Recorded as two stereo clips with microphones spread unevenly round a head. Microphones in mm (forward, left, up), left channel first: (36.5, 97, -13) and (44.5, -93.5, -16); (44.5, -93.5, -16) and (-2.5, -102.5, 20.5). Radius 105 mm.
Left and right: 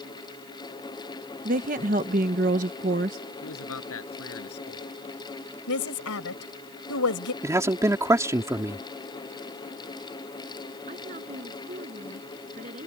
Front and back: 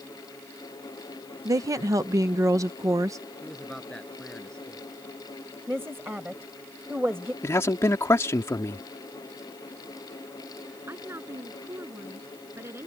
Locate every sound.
1.4 s a woman speaking: 140° right
3.4 s a man speaking: 100° left
5.7 s a woman speaking: 115° left
7.4 s a man speaking: 10° right
10.9 s a woman speaking: 145° right